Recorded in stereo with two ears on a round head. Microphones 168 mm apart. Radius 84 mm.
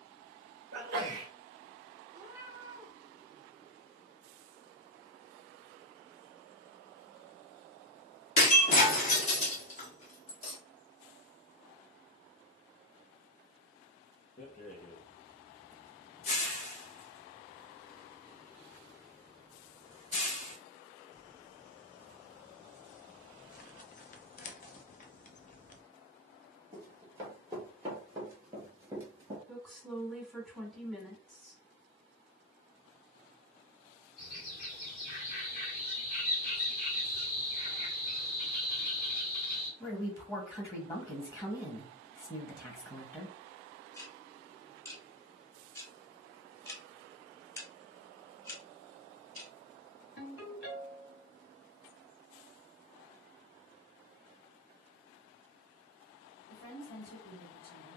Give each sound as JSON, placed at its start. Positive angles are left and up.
{"t": 0.7, "sound": "a sneeze", "side_deg": -60, "distance_m": 1.2}
{"t": 2.1, "sound": "a cat meowing", "side_deg": -15, "distance_m": 0.9}
{"t": 8.4, "sound": "breaking glass", "side_deg": 40, "distance_m": 1.2}
{"t": 14.4, "sound": "a rattle", "side_deg": 40, "distance_m": 0.9}
{"t": 21.1, "sound": "crumpling", "side_deg": 45, "distance_m": 0.6}
{"t": 26.7, "sound": "running footsteps", "side_deg": -15, "distance_m": 1.9}
{"t": 29.5, "sound": "a woman speaking", "side_deg": 0, "distance_m": 1.9}
{"t": 34.2, "sound": "a bird", "side_deg": 45, "distance_m": 1.6}
{"t": 39.8, "sound": "a woman speaking", "side_deg": 15, "distance_m": 1.0}
{"t": 44.0, "sound": "ticking", "side_deg": 15, "distance_m": 0.6}
{"t": 50.2, "sound": "a ringtone", "side_deg": 60, "distance_m": 2.0}
{"t": 56.5, "sound": "a woman speaking", "side_deg": 80, "distance_m": 2.0}